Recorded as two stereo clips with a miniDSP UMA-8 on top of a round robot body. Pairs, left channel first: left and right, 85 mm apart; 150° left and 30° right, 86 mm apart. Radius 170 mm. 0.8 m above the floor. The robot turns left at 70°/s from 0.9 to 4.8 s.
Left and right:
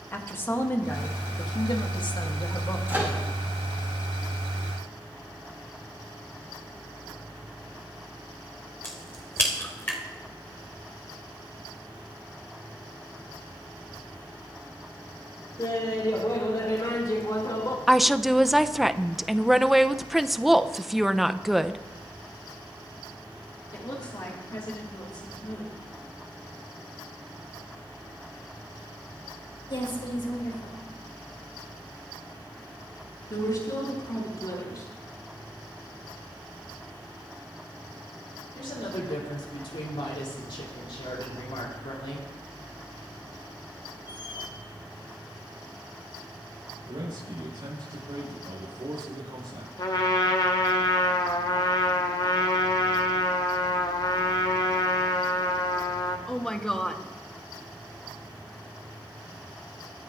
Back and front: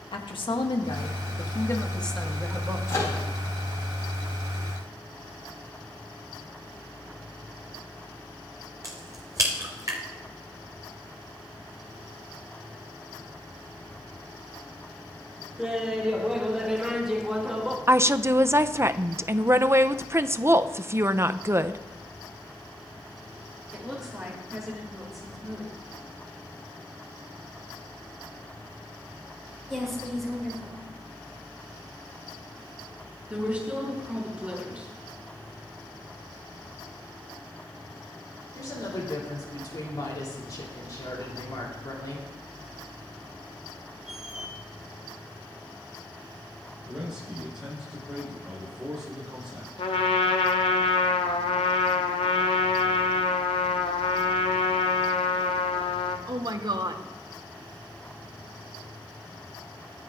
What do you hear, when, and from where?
0.1 s a woman speaking: 150° left, 1.7 m; by 2.8 s 20° left, 1.7 m
2.9 s a microwave: 155° right, 5 m; by 3.1 s 175° right, 5 m
8.8 s a crack: 25° left, 0.6 m
15.6 s laughter: 50° left, 1.5 m
17.9 s a woman speaking: 5° right, 0.7 m
23.7 s a woman speaking: 60° left, 3 m
29.7 s a woman speaking: 60° left, 4.5 m
33.3 s a woman speaking: 45° left, 6.5 m
38.5 s a woman speaking: 105° left, 3.5 m
44.1 s a squeak: 55° left, 0.7 m
46.9 s a man speaking: 115° right, 5 m
49.8 s a trumpet: 135° left, 0.8 m
56.3 s a woman speaking: 5° left, 1.1 m